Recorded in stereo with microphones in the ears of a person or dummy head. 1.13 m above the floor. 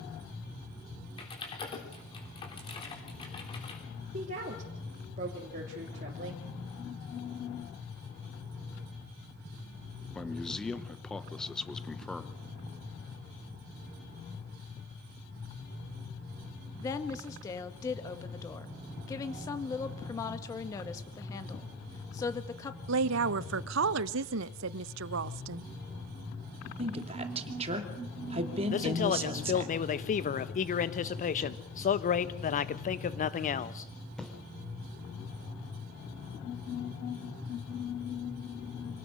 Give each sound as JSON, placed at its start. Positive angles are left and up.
{"t": 1.2, "sound": "typing on a keyboard", "side_deg": 30, "distance_m": 3.5}
{"t": 4.1, "sound": "a woman speaking", "side_deg": -45, "distance_m": 3.0}
{"t": 10.2, "sound": "a man speaking", "side_deg": 5, "distance_m": 1.0}
{"t": 16.8, "sound": "a woman speaking", "side_deg": 20, "distance_m": 1.6}
{"t": 22.9, "sound": "a woman speaking", "side_deg": -75, "distance_m": 0.6}
{"t": 26.8, "sound": "a woman speaking", "side_deg": -35, "distance_m": 2.5}
{"t": 28.7, "sound": "a man speaking", "side_deg": 45, "distance_m": 1.1}
{"t": 34.2, "sound": "an explosion", "side_deg": 5, "distance_m": 2.5}